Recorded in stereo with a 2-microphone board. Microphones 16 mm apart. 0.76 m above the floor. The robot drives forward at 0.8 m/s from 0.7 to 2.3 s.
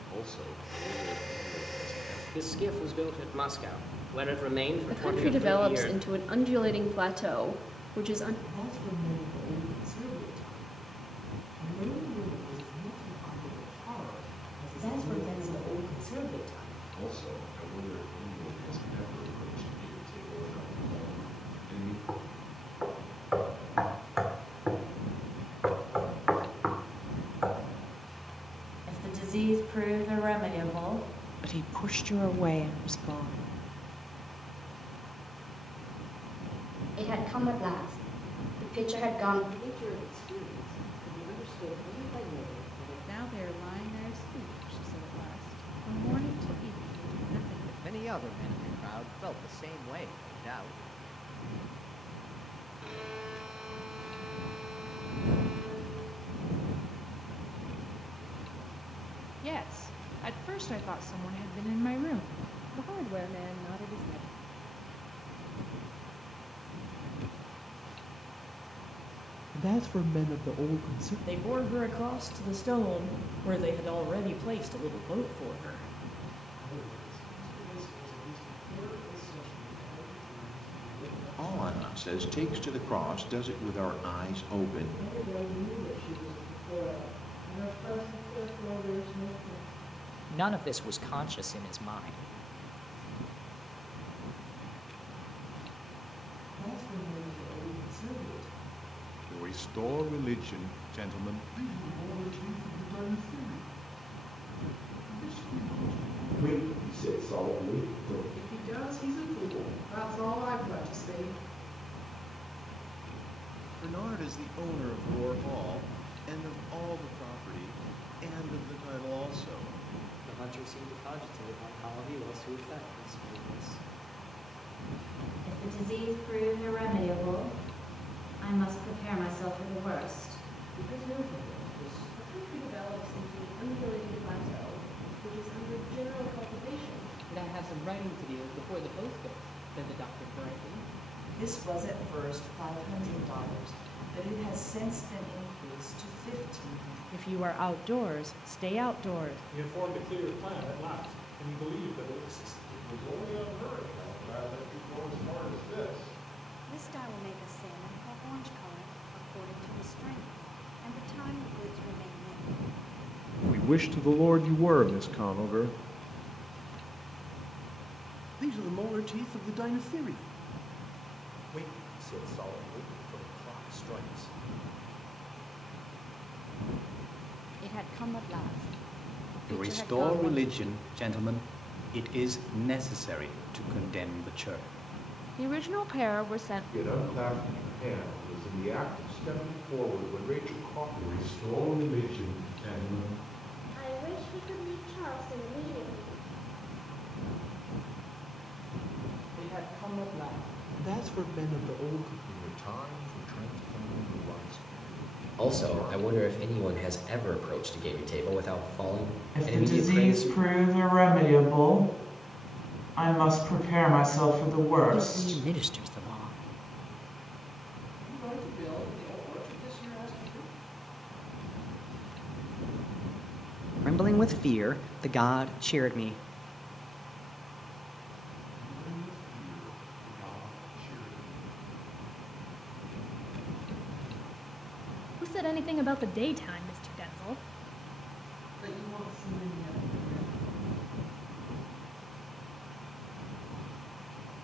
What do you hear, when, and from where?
0.1 s a man speaking: 70° left (ahead or behind), 1.9 m; by 2.2 s 60° left (ahead or behind), 2 m
2.3 s a man speaking: 40° right (ahead or behind), 2.0 m
4.9 s a woman speaking: 55° right (ahead or behind), 1.4 m
8.4 s a woman speaking: 75° right (ahead or behind), 5.5 m
14.7 s a woman speaking: 75° left (ahead or behind), 5 m
16.9 s a man speaking: 75° left (ahead or behind), 6.5 m
22.1 s knocking: 25° right (ahead or behind), 2.5 m
28.9 s a woman speaking: 50° right (ahead or behind), 4.5 m
31.4 s a woman speaking: 60° left (ahead or behind), 0.7 m
37.0 s a woman speaking: 75° right (ahead or behind), 4 m
39.5 s a man speaking: 65° left (ahead or behind), 1.9 m
43.1 s a woman speaking: 25° left (ahead or behind), 1.3 m
47.8 s a man speaking: centre (ahead or behind), 0.6 m
52.8 s a violin: 60° right (ahead or behind), 3.5 m
59.4 s a woman speaking: 40° left (ahead or behind), 1.1 m
62.7 s a woman speaking: 50° right (ahead or behind), 0.6 m
69.5 s a woman speaking: 30° right (ahead or behind), 0.7 m
71.3 s a woman speaking: centre (ahead or behind), 1.2 m
76.5 s a man speaking: 70° left (ahead or behind), 7 m
81.4 s a man speaking: 40° left (ahead or behind), 1.7 m
85.0 s a woman speaking: 85° left, 8 m
90.3 s a man speaking: 15° left (ahead or behind), 0.7 m
96.5 s a woman speaking: 20° right (ahead or behind), 5 m
99.3 s a man speaking: 20° left (ahead or behind), 0.8 m
101.5 s a man speaking: 55° left (ahead or behind), 5 m
106.4 s a man speaking: 60° left (ahead or behind), 9 m
108.3 s a woman speaking: 70° left (ahead or behind), 10 m
113.8 s a man speaking: 50° right (ahead or behind), 1.2 m
120.2 s a man speaking: 35° right (ahead or behind), 2.5 m
125.5 s a woman speaking: 70° left (ahead or behind), 8.5 m
130.8 s a man speaking: 35° left (ahead or behind), 3 m
132.2 s a woman speaking: 80° right, 6 m
137.3 s a man speaking: 15° right (ahead or behind), 1.3 m
141.4 s a woman speaking: 45° right (ahead or behind), 5.5 m
147.1 s a woman speaking: 25° left (ahead or behind), 0.6 m
149.5 s a man speaking: 25° right (ahead or behind), 3 m
152.7 s a man speaking: 70° left (ahead or behind), 4.5 m
156.7 s a woman speaking: 20° left (ahead or behind), 1.7 m
163.5 s a man speaking: 15° left (ahead or behind), 0.7 m
168.4 s a man speaking: 40° right (ahead or behind), 1.1 m
171.5 s a man speaking: 20° left (ahead or behind), 2.5 m
177.6 s a woman speaking: 40° left (ahead or behind), 0.6 m
179.5 s a man speaking: 40° right (ahead or behind), 1.2 m
185.4 s a woman speaking: 15° right (ahead or behind), 0.5 m
186.7 s a man speaking: 70° left (ahead or behind), 3.5 m
191.0 s a man speaking: 45° left (ahead or behind), 8.5 m
193.8 s a woman speaking: 55° left (ahead or behind), 2 m
199.4 s a woman speaking: 45° right (ahead or behind), 3 m
200.8 s a woman speaking: 50° right (ahead or behind), 1.8 m
202.3 s a man speaking: 80° left, 2.5 m
205.4 s a man speaking: 35° left (ahead or behind), 3 m
209.3 s a woman speaking: 35° left (ahead or behind), 7.5 m
214.9 s a woman speaking: 40° right (ahead or behind), 0.7 m
218.0 s a man speaking: 70° left (ahead or behind), 6 m
223.8 s a man speaking: 30° left (ahead or behind), 0.5 m
228.6 s a man speaking: 75° right (ahead or behind), 5.5 m
235.2 s a woman speaking: 25° left (ahead or behind), 0.7 m
238.6 s a woman speaking: 80° right, 6 m